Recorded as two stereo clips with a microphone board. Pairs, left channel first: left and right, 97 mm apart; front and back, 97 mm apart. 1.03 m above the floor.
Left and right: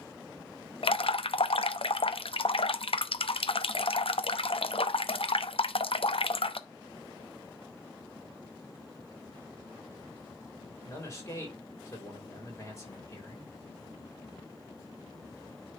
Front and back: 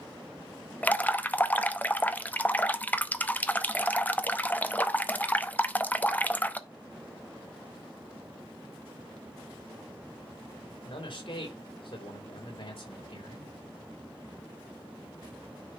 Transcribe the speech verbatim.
None escape, said one of them, advancing in theory.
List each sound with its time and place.
0.8 s dripping: 75° left, 0.6 m
10.8 s a man speaking: 30° left, 4 m